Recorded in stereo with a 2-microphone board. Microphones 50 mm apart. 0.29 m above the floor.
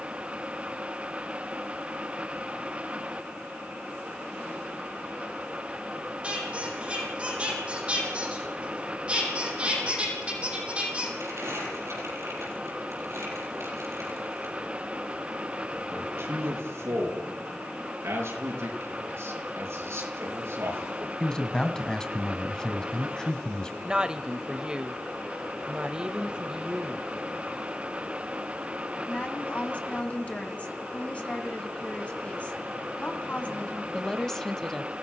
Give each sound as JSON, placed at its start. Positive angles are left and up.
{"t": 6.2, "sound": "a squeak", "side_deg": -25, "distance_m": 5.5}
{"t": 11.2, "sound": "crumpling", "side_deg": -70, "distance_m": 7.0}
{"t": 15.9, "sound": "a man speaking", "side_deg": -60, "distance_m": 6.5}
{"t": 21.2, "sound": "a man speaking", "side_deg": 15, "distance_m": 1.9}
{"t": 23.8, "sound": "a woman speaking", "side_deg": -20, "distance_m": 0.9}
{"t": 29.1, "sound": "a woman speaking", "side_deg": 25, "distance_m": 3.0}
{"t": 33.9, "sound": "a woman speaking", "side_deg": 10, "distance_m": 1.1}